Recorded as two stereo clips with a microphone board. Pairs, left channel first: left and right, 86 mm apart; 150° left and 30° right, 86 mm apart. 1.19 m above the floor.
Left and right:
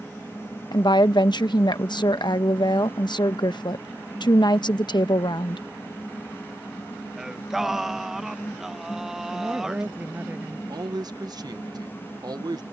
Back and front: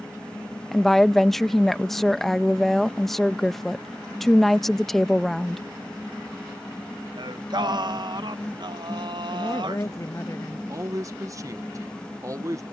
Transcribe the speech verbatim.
And by adventure he met with Sir Aglovale and Sir Griflet, two knights of the Table Round. More worldly mother than always Christianity, always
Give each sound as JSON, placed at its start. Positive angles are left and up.
{"t": 0.7, "sound": "a woman speaking", "azimuth_deg": 65}
{"t": 7.2, "sound": "singing", "azimuth_deg": -5}
{"t": 9.3, "sound": "a man speaking", "azimuth_deg": -155}
{"t": 10.7, "sound": "a man speaking", "azimuth_deg": -70}